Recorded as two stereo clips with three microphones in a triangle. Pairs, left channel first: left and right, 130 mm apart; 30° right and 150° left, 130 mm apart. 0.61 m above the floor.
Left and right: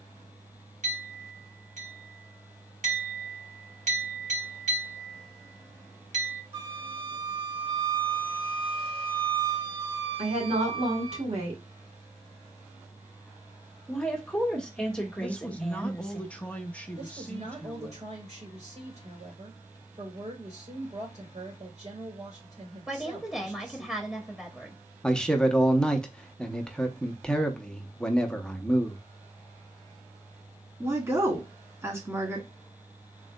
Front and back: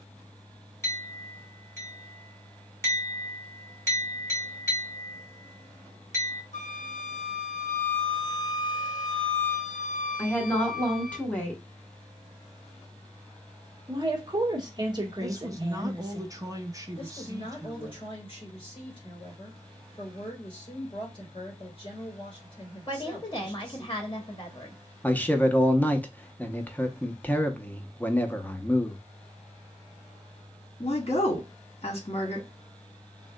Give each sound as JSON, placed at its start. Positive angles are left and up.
{"t": 0.8, "sound": "a clink", "azimuth_deg": -100, "distance_m": 2.0}
{"t": 6.5, "sound": "a flute", "azimuth_deg": -40, "distance_m": 0.8}
{"t": 10.2, "sound": "a woman speaking", "azimuth_deg": -110, "distance_m": 1.4}
{"t": 13.9, "sound": "a woman speaking", "azimuth_deg": 170, "distance_m": 1.1}
{"t": 15.2, "sound": "a woman speaking", "azimuth_deg": 155, "distance_m": 0.7}
{"t": 17.0, "sound": "a woman speaking", "azimuth_deg": -70, "distance_m": 2.5}
{"t": 22.9, "sound": "a woman speaking", "azimuth_deg": -5, "distance_m": 1.0}
{"t": 25.0, "sound": "a man speaking", "azimuth_deg": 20, "distance_m": 0.6}
{"t": 30.8, "sound": "a woman speaking", "azimuth_deg": -35, "distance_m": 1.3}